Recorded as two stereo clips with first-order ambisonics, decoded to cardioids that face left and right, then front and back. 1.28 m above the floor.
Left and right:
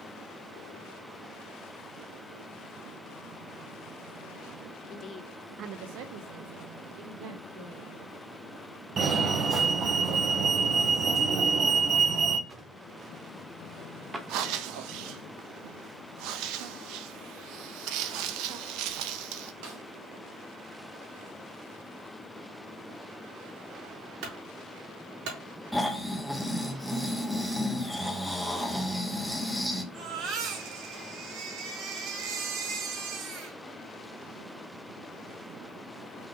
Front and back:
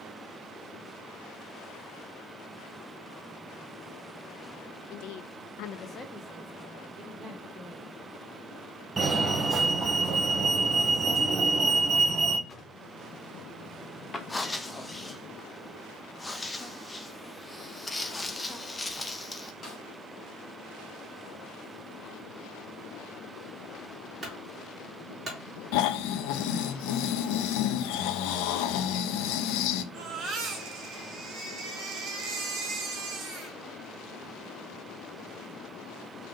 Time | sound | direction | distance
4.9 | a woman speaking | 35° left | 0.9 m
9.0 | a fire alarm | 125° right | 0.9 m
12.5 | a drawer | 55° right | 0.9 m
14.3 | breathing | 85° right | 0.6 m
19.6 | a snare drum | 75° right | 2.5 m
24.2 | a clunk | 105° right | 3 m
25.7 | snoring | straight ahead | 0.8 m
29.9 | a baby crying | 135° right | 2.5 m